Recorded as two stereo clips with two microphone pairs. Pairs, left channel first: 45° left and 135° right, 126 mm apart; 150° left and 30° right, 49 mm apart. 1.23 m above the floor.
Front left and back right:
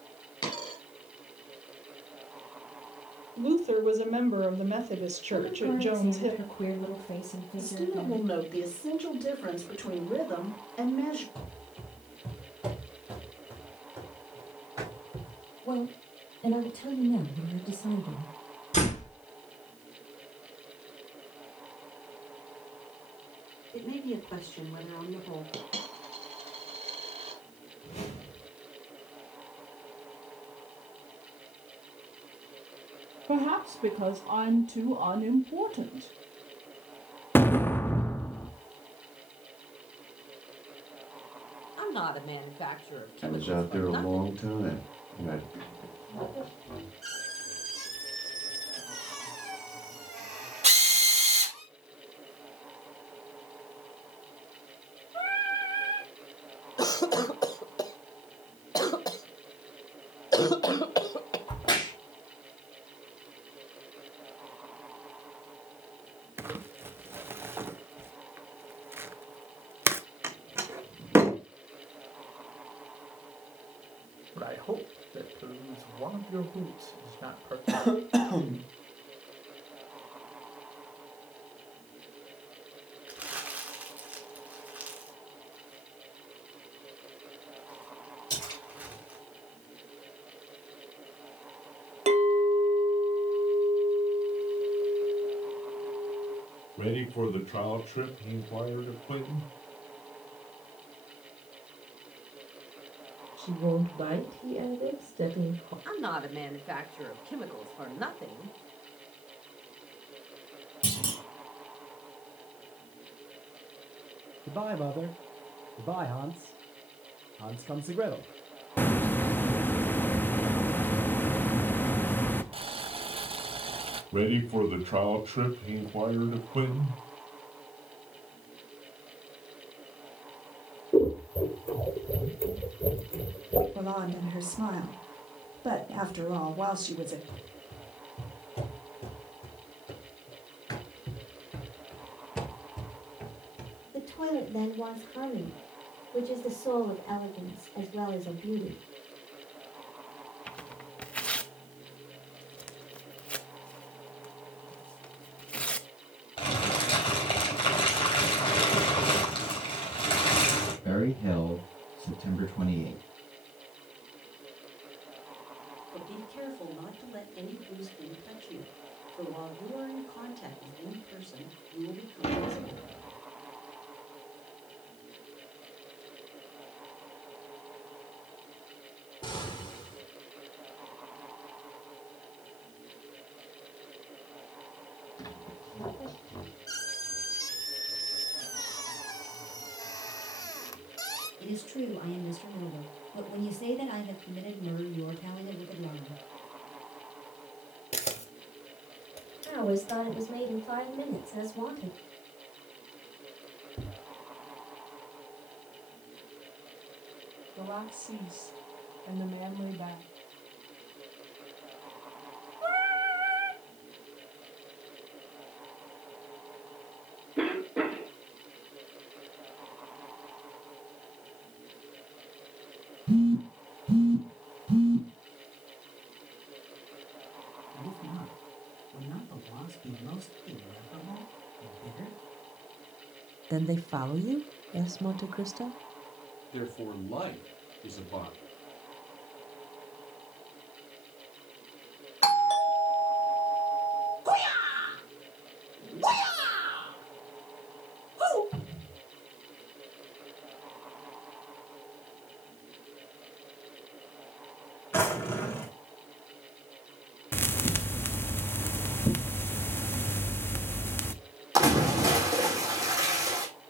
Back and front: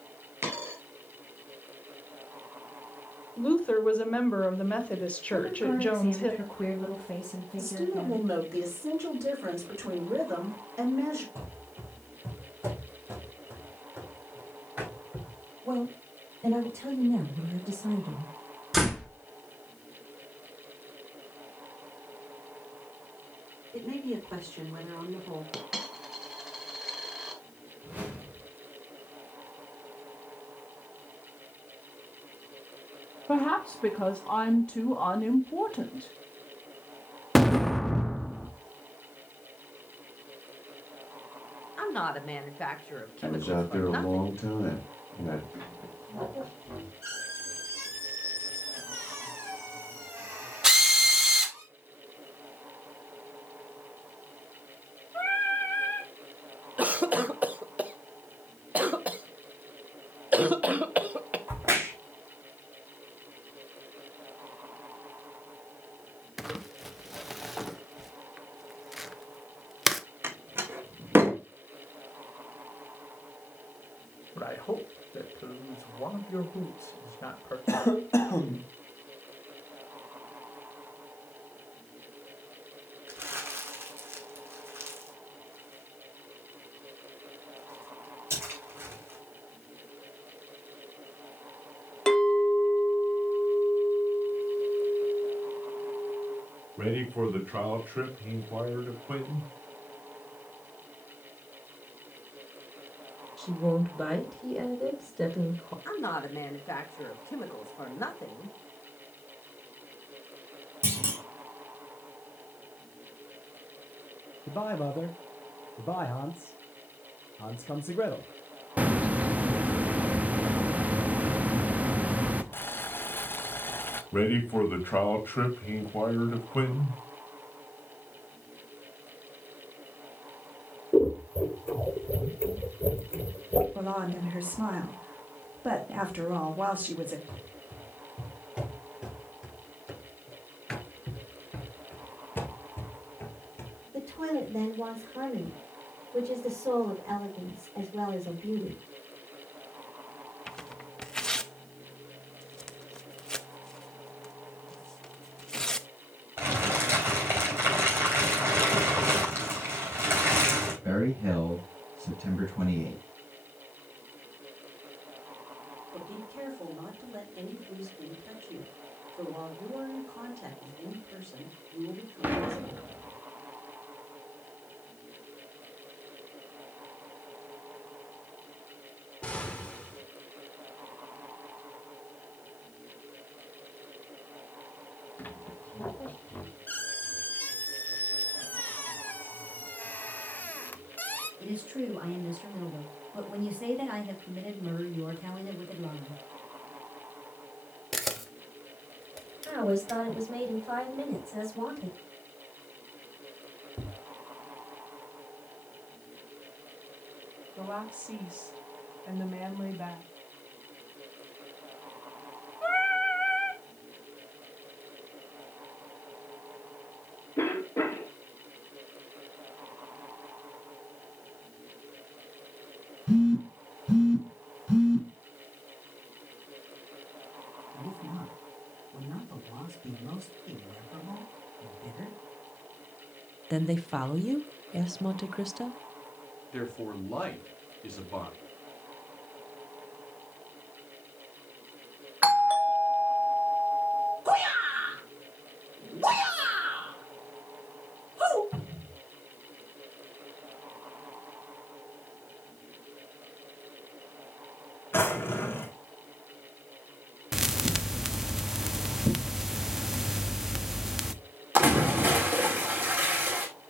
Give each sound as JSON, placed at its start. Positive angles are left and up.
{"t": 0.4, "sound": "a dropped coin", "azimuth_deg": -5, "distance_m": 3.0}
{"t": 3.4, "sound": "a woman speaking", "azimuth_deg": -150, "distance_m": 1.2}
{"t": 5.3, "sound": "a woman speaking", "azimuth_deg": 75, "distance_m": 1.5}
{"t": 7.6, "sound": "a woman speaking", "azimuth_deg": -35, "distance_m": 4.0}
{"t": 11.3, "sound": "running footsteps", "azimuth_deg": -35, "distance_m": 2.5}
{"t": 15.6, "sound": "a woman speaking", "azimuth_deg": -5, "distance_m": 4.5}
{"t": 18.7, "sound": "a door slam", "azimuth_deg": 60, "distance_m": 1.8}
{"t": 23.7, "sound": "a woman speaking", "azimuth_deg": -15, "distance_m": 5.0}
{"t": 25.5, "sound": "a dropped coin", "azimuth_deg": -110, "distance_m": 1.9}
{"t": 27.8, "sound": "a whoosh", "azimuth_deg": 25, "distance_m": 3.0}
{"t": 33.3, "sound": "a woman speaking", "azimuth_deg": -145, "distance_m": 0.9}
{"t": 37.4, "sound": "an explosion", "azimuth_deg": 75, "distance_m": 0.7}
{"t": 41.8, "sound": "a woman speaking", "azimuth_deg": 90, "distance_m": 1.4}
{"t": 43.2, "sound": "a man speaking", "azimuth_deg": 125, "distance_m": 1.7}
{"t": 45.5, "sound": "a squeak", "azimuth_deg": -45, "distance_m": 4.0}
{"t": 50.6, "sound": "a drill", "azimuth_deg": -105, "distance_m": 1.5}
{"t": 55.1, "sound": "singing", "azimuth_deg": 100, "distance_m": 2.5}
{"t": 56.8, "sound": "a cough", "azimuth_deg": 5, "distance_m": 0.7}
{"t": 61.5, "sound": "a crack", "azimuth_deg": -5, "distance_m": 1.8}
{"t": 66.4, "sound": "crumpling", "azimuth_deg": -110, "distance_m": 0.5}
{"t": 70.2, "sound": "a door slam", "azimuth_deg": -65, "distance_m": 1.1}
{"t": 74.3, "sound": "a man speaking", "azimuth_deg": 165, "distance_m": 1.5}
{"t": 77.7, "sound": "a cough", "azimuth_deg": 135, "distance_m": 1.6}
{"t": 83.1, "sound": "crumpling", "azimuth_deg": -60, "distance_m": 1.7}
{"t": 88.3, "sound": "a splash", "azimuth_deg": -10, "distance_m": 5.0}
{"t": 92.1, "sound": "a clink", "azimuth_deg": -135, "distance_m": 0.8}
{"t": 96.8, "sound": "a man speaking", "azimuth_deg": 20, "distance_m": 3.0}
{"t": 103.4, "sound": "a woman speaking", "azimuth_deg": -105, "distance_m": 1.6}
{"t": 105.8, "sound": "a woman speaking", "azimuth_deg": 140, "distance_m": 1.3}
{"t": 110.8, "sound": "a clunk", "azimuth_deg": 0, "distance_m": 2.5}
{"t": 114.5, "sound": "a man speaking", "azimuth_deg": 150, "distance_m": 0.7}
{"t": 118.8, "sound": "a hiss", "azimuth_deg": -10, "distance_m": 0.6}
{"t": 122.5, "sound": "boiling", "azimuth_deg": -175, "distance_m": 0.7}
{"t": 124.1, "sound": "a man speaking", "azimuth_deg": -170, "distance_m": 1.3}
{"t": 130.9, "sound": "scissors", "azimuth_deg": 85, "distance_m": 1.1}
{"t": 133.8, "sound": "a woman speaking", "azimuth_deg": -80, "distance_m": 1.8}
{"t": 137.3, "sound": "running footsteps", "azimuth_deg": 25, "distance_m": 2.5}
{"t": 143.9, "sound": "a woman speaking", "azimuth_deg": -20, "distance_m": 5.0}
{"t": 150.5, "sound": "tearing paper", "azimuth_deg": 105, "distance_m": 0.5}
{"t": 156.4, "sound": "crumpling", "azimuth_deg": 0, "distance_m": 4.5}
{"t": 160.8, "sound": "a man speaking", "azimuth_deg": -5, "distance_m": 5.0}
{"t": 165.9, "sound": "a woman speaking", "azimuth_deg": -45, "distance_m": 3.5}
{"t": 172.2, "sound": "dishes clattering", "azimuth_deg": 15, "distance_m": 1.3}
{"t": 179.2, "sound": "an explosion", "azimuth_deg": 90, "distance_m": 1.5}
{"t": 185.2, "sound": "a squeak", "azimuth_deg": 105, "distance_m": 0.8}
{"t": 191.4, "sound": "a woman speaking", "azimuth_deg": 30, "distance_m": 2.5}
{"t": 197.9, "sound": "a camera shutter", "azimuth_deg": 65, "distance_m": 1.2}
{"t": 199.4, "sound": "a woman speaking", "azimuth_deg": -15, "distance_m": 5.5}
{"t": 203.8, "sound": "tapping", "azimuth_deg": -85, "distance_m": 3.0}
{"t": 207.6, "sound": "a woman speaking", "azimuth_deg": -85, "distance_m": 1.8}
{"t": 212.6, "sound": "singing", "azimuth_deg": -155, "distance_m": 1.2}
{"t": 217.4, "sound": "a cough", "azimuth_deg": 140, "distance_m": 1.8}
{"t": 223.1, "sound": "a phone buzzing", "azimuth_deg": -95, "distance_m": 2.0}
{"t": 227.7, "sound": "a man speaking", "azimuth_deg": -40, "distance_m": 4.0}
{"t": 233.5, "sound": "a woman speaking", "azimuth_deg": -115, "distance_m": 0.5}
{"t": 236.5, "sound": "a man speaking", "azimuth_deg": 85, "distance_m": 1.9}
{"t": 242.2, "sound": "a doorbell", "azimuth_deg": 20, "distance_m": 1.8}
{"t": 244.2, "sound": "a shout", "azimuth_deg": -70, "distance_m": 3.0}
{"t": 248.5, "sound": "a cupboard door", "azimuth_deg": -20, "distance_m": 5.5}
{"t": 254.9, "sound": "a drawer", "azimuth_deg": 115, "distance_m": 1.8}
{"t": 257.3, "sound": "a thud", "azimuth_deg": 45, "distance_m": 0.6}
{"t": 261.6, "sound": "a splash", "azimuth_deg": -75, "distance_m": 2.0}